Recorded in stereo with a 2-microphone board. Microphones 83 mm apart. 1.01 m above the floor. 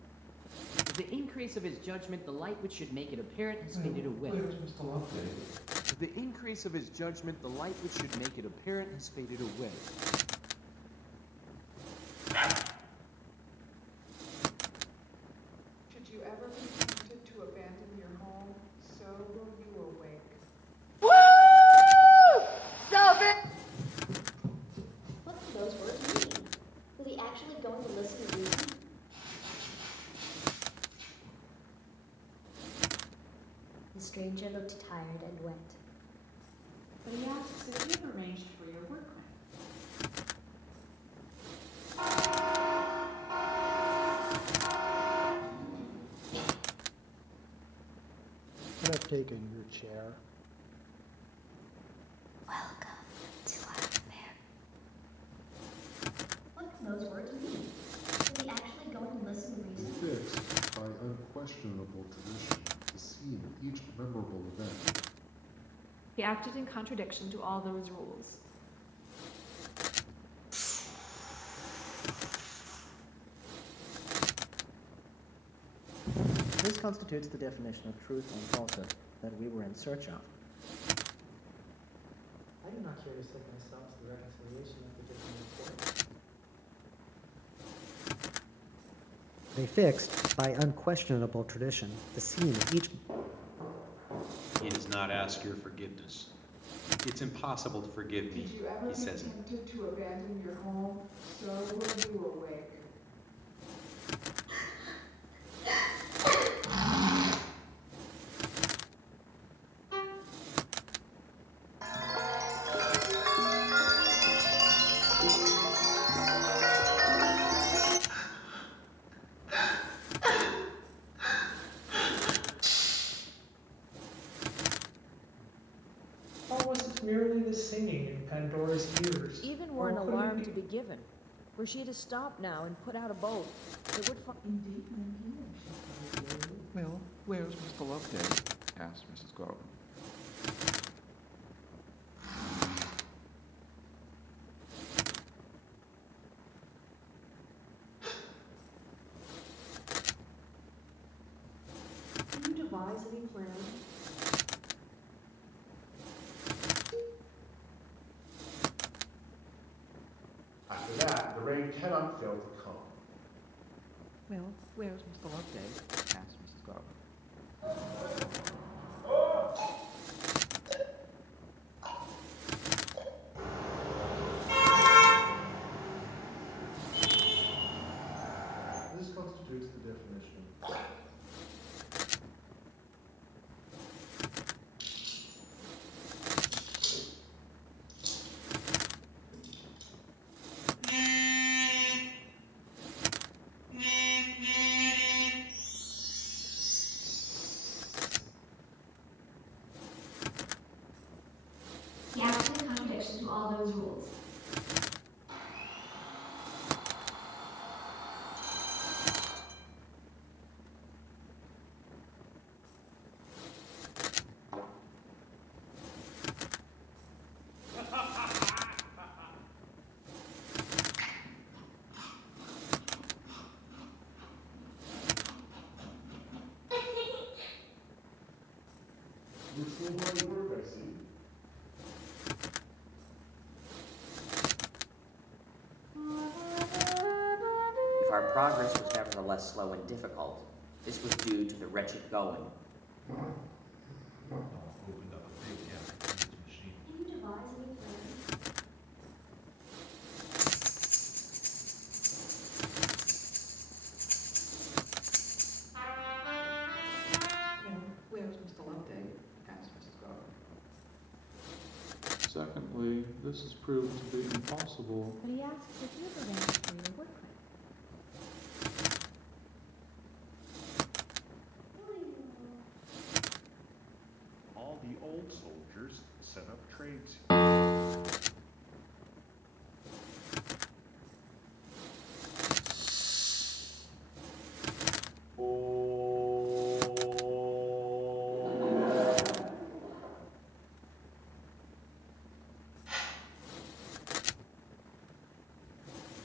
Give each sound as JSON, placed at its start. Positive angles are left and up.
{"t": 0.9, "sound": "a man speaking", "side_deg": -15, "distance_m": 1.0}
{"t": 3.7, "sound": "a man speaking", "side_deg": -85, "distance_m": 7.0}
{"t": 5.9, "sound": "a man speaking", "side_deg": 40, "distance_m": 0.7}
{"t": 12.3, "sound": "a dog barking", "side_deg": -20, "distance_m": 1.6}
{"t": 15.9, "sound": "a woman speaking", "side_deg": 0, "distance_m": 4.5}
{"t": 21.0, "sound": "a shout", "side_deg": 20, "distance_m": 0.9}
{"t": 23.4, "sound": "running footsteps", "side_deg": -35, "distance_m": 5.0}
{"t": 25.3, "sound": "a woman speaking", "side_deg": 80, "distance_m": 3.0}
{"t": 29.1, "sound": "crumpling", "side_deg": -80, "distance_m": 7.0}
{"t": 33.9, "sound": "a woman speaking", "side_deg": 45, "distance_m": 1.7}
{"t": 37.1, "sound": "a woman speaking", "side_deg": -60, "distance_m": 2.5}
{"t": 42.0, "sound": "a buzzer", "side_deg": -55, "distance_m": 6.0}
{"t": 45.4, "sound": "a drawer", "side_deg": -65, "distance_m": 8.5}
{"t": 48.8, "sound": "a man speaking", "side_deg": -60, "distance_m": 0.7}
{"t": 52.5, "sound": "whispering", "side_deg": -10, "distance_m": 0.9}
{"t": 56.6, "sound": "a woman speaking", "side_deg": -15, "distance_m": 7.0}
{"t": 59.7, "sound": "a man speaking", "side_deg": 50, "distance_m": 2.0}
{"t": 66.2, "sound": "a woman speaking", "side_deg": 20, "distance_m": 1.5}
{"t": 70.5, "sound": "breathing", "side_deg": 0, "distance_m": 1.0}
{"t": 76.6, "sound": "a man speaking", "side_deg": 40, "distance_m": 1.0}
{"t": 82.6, "sound": "a man speaking", "side_deg": -75, "distance_m": 4.0}
{"t": 89.5, "sound": "a man speaking", "side_deg": -30, "distance_m": 0.5}
{"t": 93.1, "sound": "footsteps", "side_deg": -80, "distance_m": 9.0}
{"t": 94.6, "sound": "a man speaking", "side_deg": 5, "distance_m": 1.7}
{"t": 98.3, "sound": "a woman speaking", "side_deg": -45, "distance_m": 8.0}
{"t": 104.5, "sound": "crying", "side_deg": -80, "distance_m": 7.5}
{"t": 106.7, "sound": "a zipper", "side_deg": -60, "distance_m": 1.5}
{"t": 109.9, "sound": "a violin", "side_deg": 55, "distance_m": 1.3}
{"t": 111.8, "sound": "a chime", "side_deg": -40, "distance_m": 0.6}
{"t": 118.1, "sound": "crying", "side_deg": 5, "distance_m": 4.0}
{"t": 122.6, "sound": "a hiss", "side_deg": -50, "distance_m": 3.0}
{"t": 126.5, "sound": "a woman speaking", "side_deg": -55, "distance_m": 5.0}
{"t": 129.4, "sound": "a woman speaking", "side_deg": 65, "distance_m": 0.7}
{"t": 134.4, "sound": "a woman speaking", "side_deg": -70, "distance_m": 9.5}
{"t": 136.7, "sound": "a man speaking", "side_deg": 15, "distance_m": 1.0}
{"t": 142.2, "sound": "a zipper", "side_deg": -40, "distance_m": 6.5}
{"t": 148.0, "sound": "a gasp", "side_deg": 10, "distance_m": 3.5}
{"t": 152.3, "sound": "a woman speaking", "side_deg": -30, "distance_m": 3.5}
{"t": 156.9, "sound": "a cowbell", "side_deg": -45, "distance_m": 1.8}
{"t": 160.7, "sound": "a man speaking", "side_deg": -60, "distance_m": 4.0}
{"t": 164.3, "sound": "a man speaking", "side_deg": -20, "distance_m": 1.1}
{"t": 167.6, "sound": "a shout", "side_deg": -70, "distance_m": 6.5}
{"t": 169.6, "sound": "ticking", "side_deg": -65, "distance_m": 6.0}
{"t": 173.3, "sound": "a car horn", "side_deg": -40, "distance_m": 9.5}
{"t": 178.9, "sound": "a man speaking", "side_deg": -80, "distance_m": 3.5}
{"t": 180.6, "sound": "dripping", "side_deg": -50, "distance_m": 7.5}
{"t": 184.8, "sound": "keys jangling", "side_deg": -75, "distance_m": 3.5}
{"t": 190.8, "sound": "a car horn", "side_deg": -75, "distance_m": 7.0}
{"t": 195.5, "sound": "a chime", "side_deg": -85, "distance_m": 8.0}
{"t": 202.2, "sound": "a woman speaking", "side_deg": -85, "distance_m": 8.5}
{"t": 205.3, "sound": "a blender", "side_deg": -60, "distance_m": 3.5}
{"t": 208.4, "sound": "a bell", "side_deg": -25, "distance_m": 0.8}
{"t": 214.5, "sound": "a thud", "side_deg": -45, "distance_m": 3.5}
{"t": 217.7, "sound": "laughter", "side_deg": -40, "distance_m": 3.5}
{"t": 221.0, "sound": "a squeak", "side_deg": -35, "distance_m": 8.5}
{"t": 226.7, "sound": "a giggle", "side_deg": -40, "distance_m": 7.5}
{"t": 229.5, "sound": "a man speaking", "side_deg": -50, "distance_m": 6.5}
{"t": 235.9, "sound": "a flute", "side_deg": -75, "distance_m": 0.7}
{"t": 238.0, "sound": "a man speaking", "side_deg": -40, "distance_m": 2.0}
{"t": 243.0, "sound": "a crack", "side_deg": -35, "distance_m": 7.0}
{"t": 244.5, "sound": "a man speaking", "side_deg": 0, "distance_m": 5.0}
{"t": 246.9, "sound": "a woman speaking", "side_deg": -75, "distance_m": 9.5}
{"t": 250.4, "sound": "breathing", "side_deg": 25, "distance_m": 1.3}
{"t": 255.7, "sound": "a trumpet", "side_deg": -65, "distance_m": 6.0}
{"t": 257.6, "sound": "a man speaking", "side_deg": -10, "distance_m": 4.5}
{"t": 262.3, "sound": "a man speaking", "side_deg": -70, "distance_m": 1.9}
{"t": 265.2, "sound": "a woman speaking", "side_deg": 55, "distance_m": 1.2}
{"t": 271.8, "sound": "a child speaking", "side_deg": -60, "distance_m": 3.0}
{"t": 274.6, "sound": "a man speaking", "side_deg": -20, "distance_m": 1.9}
{"t": 277.3, "sound": "a piano", "side_deg": 55, "distance_m": 0.5}
{"t": 282.6, "sound": "a hiss", "side_deg": -75, "distance_m": 1.9}
{"t": 285.4, "sound": "singing", "side_deg": -80, "distance_m": 9.5}
{"t": 288.3, "sound": "laughter", "side_deg": -65, "distance_m": 2.5}
{"t": 292.9, "sound": "a whoosh", "side_deg": -10, "distance_m": 6.0}